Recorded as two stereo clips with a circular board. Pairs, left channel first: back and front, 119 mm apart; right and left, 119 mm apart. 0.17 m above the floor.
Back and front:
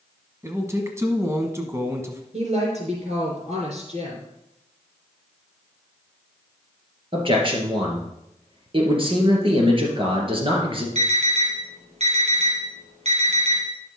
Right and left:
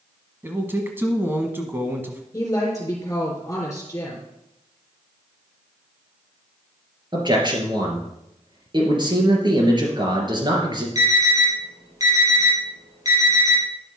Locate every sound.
0.4 s a man speaking: 40° left, 1.1 m
2.3 s a woman speaking: 25° right, 5 m
7.1 s a man speaking: 40° left, 3 m
10.9 s an alarm: 30° left, 3.5 m